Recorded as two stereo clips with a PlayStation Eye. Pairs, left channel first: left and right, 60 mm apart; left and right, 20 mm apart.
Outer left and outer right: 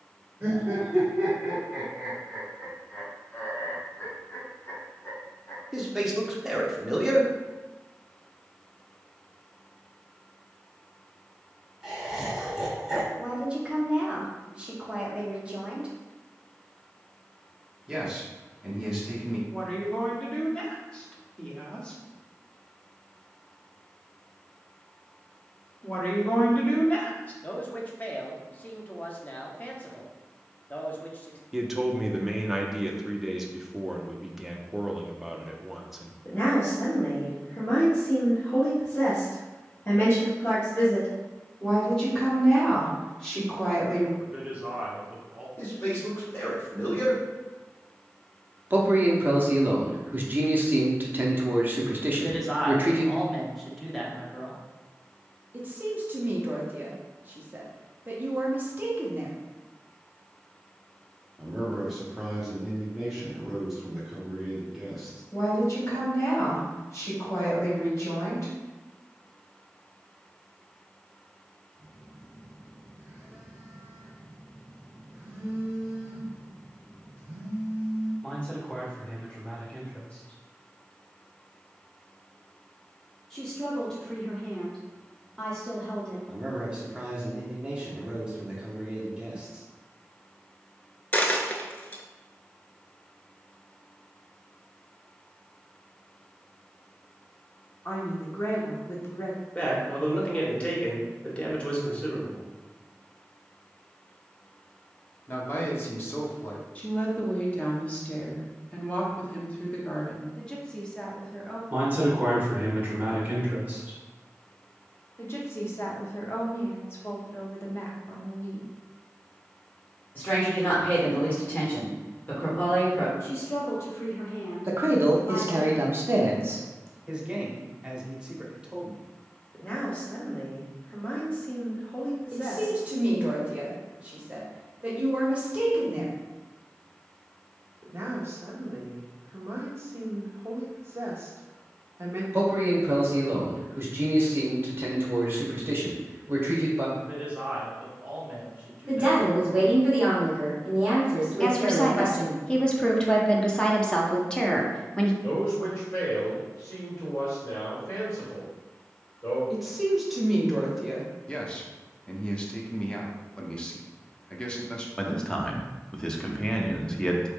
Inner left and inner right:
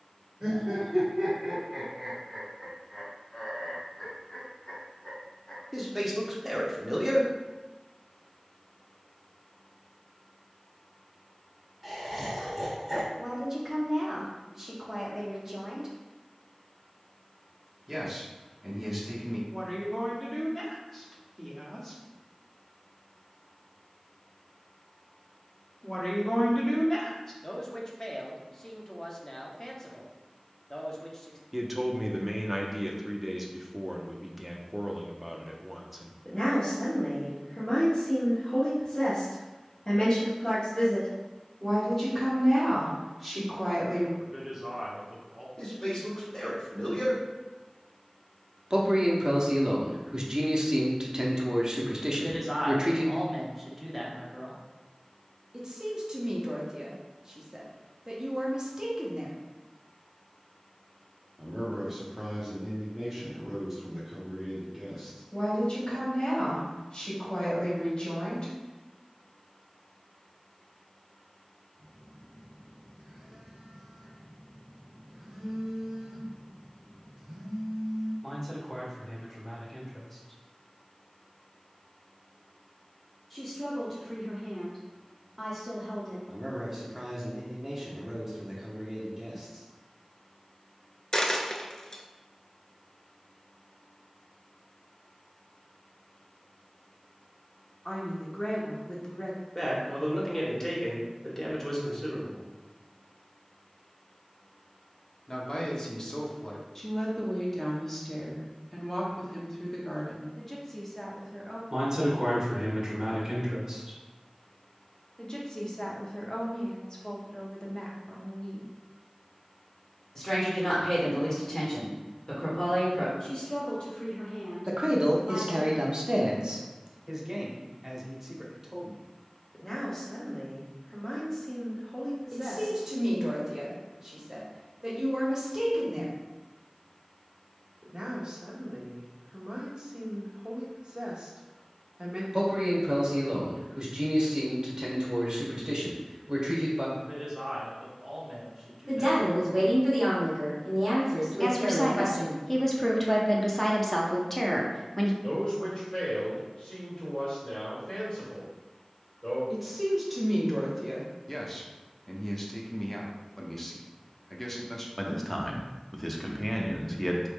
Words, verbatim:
His face looks very familiar. Why did you come now? She quietly rejoined. Yes, and he has taken me. What are you going to do next? He asked. What are you going to do next? Those which failed seem to us now fanciful. Those which succeeded. He had told me the main idea three days before, and we began quarreling about it at once. And but now, suddenly, her mind seemed wholly possessed. I mentioned Clark's visit. Why did you come now? She quietly. That is I of the fault. His face looks very familiar. Popuri and Prelzy alone, whose genius seemed to tend towards superstition, it is I. were treated. All men should do that, my girl. It seems to me, Dorothea, she said, that you are mistaken there. A murmur of surprise and indignation arose from the congregating guests. Why did you come now? She quietly rejoined. Minds had acquired for him a dramatic interest. She struggled to free her hand. I still held it. A murmur of surprise and indignation arose from the congregating guests. I mean the gray one with the red. Back, although nothing had been taken, the damage was considerable. Narvaez seemed so fluttered. She led the way down the stair and walked with him through the garden. The gypsy sat with her own. Minds had acquired for him a dramatic interest. The gypsy sat with her own hands folded over the map on her knee. The stranger did not pay them the least attention, but Cropali approached. She struggled to free her hand. The cradle is carried upstairs. His game, as he had secretly told me. But now, suddenly, her mind seemed wholly possessed. It seems to me, Dorothea, she said, that you are mistaken there. But now, suddenly, her mind seemed wholly possessed. I meant Popuri and Prelzy alone, whose genius seemed to tend towards superstition, were treated by. That is I of the all men should do. The that. Devil was waiting for the onlooker in the answers to his as terrible for question. He was proved to have been beside himself with terror when he. Those which failed seem to us now fanciful. Though it seems to me, Dorothea. Yes, and he has taken me out. Let me see. I guess it must. By this time, with his companions, he had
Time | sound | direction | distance
0.4 | laughter | 25° right (ahead or behind) | 1.7 m
5.7 | a man speaking | 5° right (ahead or behind) | 0.9 m
11.8 | laughter | 10° right (ahead or behind) | 1.1 m
13.2 | a woman speaking | 20° right (ahead or behind) | 1.0 m
17.9 | a man speaking | 10° right (ahead or behind) | 1.4 m
19.5 | a woman speaking | 15° left (ahead or behind) | 1.1 m
25.8 | a woman speaking | 30° left (ahead or behind) | 0.9 m
27.4 | a man speaking | 30° left (ahead or behind) | 0.7 m
31.5 | a man speaking | 5° right (ahead or behind) | 0.6 m
36.2 | a woman speaking | 40° left (ahead or behind) | 1.3 m
41.6 | a woman speaking | 10° left (ahead or behind) | 1.7 m
44.2 | a man speaking | 20° right (ahead or behind) | 1.0 m
45.6 | a man speaking | 40° left (ahead or behind) | 2 m
48.7 | a man speaking | 35° right (ahead or behind) | 0.8 m
52.1 | a man speaking | 5° left (ahead or behind) | 1.0 m
55.5 | a woman speaking | 35° right (ahead or behind) | 0.9 m
61.4 | a man speaking | 5° right (ahead or behind) | 1.0 m
65.3 | a woman speaking | 60° left (ahead or behind) | 2 m
71.8 | a phone buzzing | 40° right (ahead or behind) | 1.8 m
78.2 | a man speaking | 20° left (ahead or behind) | 1.8 m
83.3 | a woman speaking | 10° left (ahead or behind) | 0.9 m
86.3 | a man speaking | 15° right (ahead or behind) | 0.9 m
91.1 | a dropped coin | 30° left (ahead or behind) | 0.6 m
97.8 | a woman speaking | 45° left (ahead or behind) | 0.9 m
99.5 | a man speaking | 20° left (ahead or behind) | 1.2 m
105.3 | a man speaking | 40° left (ahead or behind) | 0.9 m
106.8 | a woman speaking | 25° left (ahead or behind) | 0.9 m
110.4 | a woman speaking | 15° left (ahead or behind) | 0.9 m
111.7 | a man speaking | 25° right (ahead or behind) | 1.6 m
115.2 | a woman speaking | 45° left (ahead or behind) | 0.9 m
120.2 | a woman speaking | 30° left (ahead or behind) | 1.9 m
123.2 | a woman speaking | 55° left (ahead or behind) | 1.6 m
124.7 | a man speaking | 45° right (ahead or behind) | 0.7 m
127.1 | a man speaking | 20° right (ahead or behind) | 1.0 m
129.5 | a woman speaking | 20° left (ahead or behind) | 1.0 m
132.3 | a woman speaking | 25° right (ahead or behind) | 1.3 m
137.8 | a woman speaking | 45° right (ahead or behind) | 1.1 m
142.3 | a man speaking | 40° right (ahead or behind) | 1.6 m
147.0 | a man speaking | 20° right (ahead or behind) | 2 m
148.9 | a woman speaking | 20° right (ahead or behind) | 1.5 m
151.4 | a woman speaking | 15° left (ahead or behind) | 0.6 m
155.2 | a man speaking | 40° left (ahead or behind) | 1.9 m
159.5 | a woman speaking | 5° right (ahead or behind) | 1.1 m
161.3 | a man speaking | 15° left (ahead or behind) | 0.8 m
165.0 | a man speaking | 10° left (ahead or behind) | 0.6 m